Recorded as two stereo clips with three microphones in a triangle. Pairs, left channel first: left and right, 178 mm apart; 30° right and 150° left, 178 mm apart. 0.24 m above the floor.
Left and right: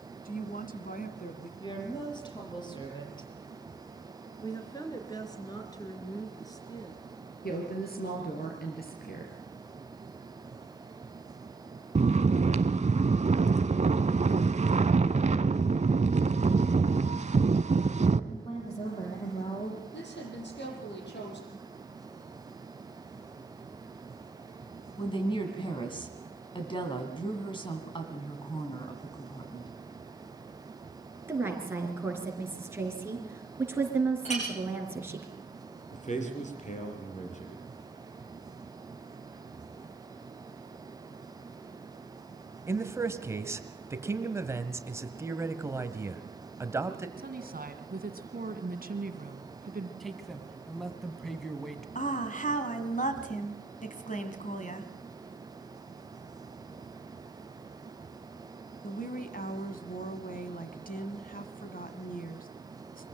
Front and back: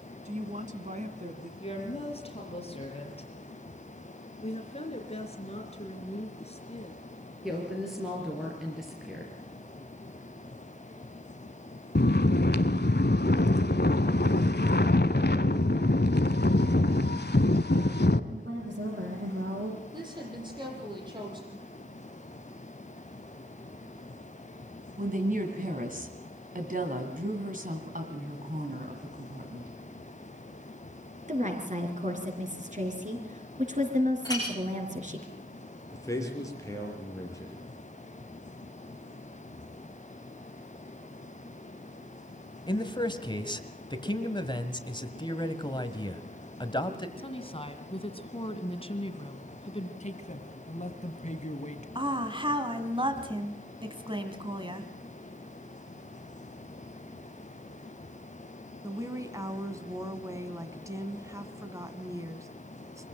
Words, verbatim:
Do you want to buy up their leaf? Your most humble servant. We have found it best not to remove the skin. He opened the small door and disappeared. When it was over, Emerald. This had been skillfully chosen. When they neared Paris, Adela drew herself up in her corner of the compartment. The right side, of course, said Missus Tracy, which was the most sensible answer she could. The face was pale and rigid. In the first case, the kingdom of ends is a theoretical idea, adopted. Sunnyside, with its hoard in the chimney room. You can take them and let them pay your wages. Ah, how I loved him, exclaimed Kolya. The weary hours wore away like dim, half-forgotten years.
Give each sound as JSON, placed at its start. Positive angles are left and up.
{"t": 0.2, "sound": "a woman speaking", "azimuth_deg": 115, "distance_m": 1.7}
{"t": 1.6, "sound": "a woman speaking", "azimuth_deg": 25, "distance_m": 5.5}
{"t": 4.4, "sound": "a woman speaking", "azimuth_deg": 20, "distance_m": 3.0}
{"t": 7.4, "sound": "a woman speaking", "azimuth_deg": 60, "distance_m": 4.5}
{"t": 11.9, "sound": "snoring", "azimuth_deg": -40, "distance_m": 0.8}
{"t": 18.3, "sound": "a woman speaking", "azimuth_deg": 145, "distance_m": 7.5}
{"t": 19.9, "sound": "a woman speaking", "azimuth_deg": 85, "distance_m": 7.0}
{"t": 25.0, "sound": "a woman speaking", "azimuth_deg": 140, "distance_m": 2.0}
{"t": 31.3, "sound": "a woman speaking", "azimuth_deg": -165, "distance_m": 4.0}
{"t": 34.2, "sound": "a clink", "azimuth_deg": 40, "distance_m": 10.0}
{"t": 35.9, "sound": "a man speaking", "azimuth_deg": 40, "distance_m": 4.5}
{"t": 42.7, "sound": "a man speaking", "azimuth_deg": -35, "distance_m": 1.4}
{"t": 47.2, "sound": "a woman speaking", "azimuth_deg": -80, "distance_m": 2.0}
{"t": 50.0, "sound": "a man speaking", "azimuth_deg": 0, "distance_m": 1.5}
{"t": 52.0, "sound": "a woman speaking", "azimuth_deg": 100, "distance_m": 1.9}
{"t": 58.8, "sound": "a woman speaking", "azimuth_deg": 80, "distance_m": 1.7}